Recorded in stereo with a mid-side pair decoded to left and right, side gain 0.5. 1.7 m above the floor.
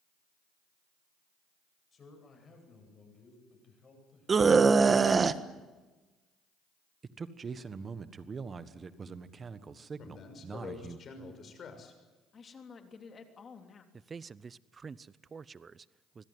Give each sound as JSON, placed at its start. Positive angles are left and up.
{"t": 1.9, "sound": "a man speaking", "azimuth_deg": 40, "distance_m": 10.0}
{"t": 4.3, "sound": "a scream", "azimuth_deg": -35, "distance_m": 1.5}
{"t": 7.0, "sound": "a man speaking", "azimuth_deg": -35, "distance_m": 1.4}
{"t": 10.0, "sound": "a man speaking", "azimuth_deg": 50, "distance_m": 6.0}
{"t": 12.3, "sound": "a woman speaking", "azimuth_deg": 40, "distance_m": 3.5}
{"t": 13.9, "sound": "a man speaking", "azimuth_deg": -35, "distance_m": 0.7}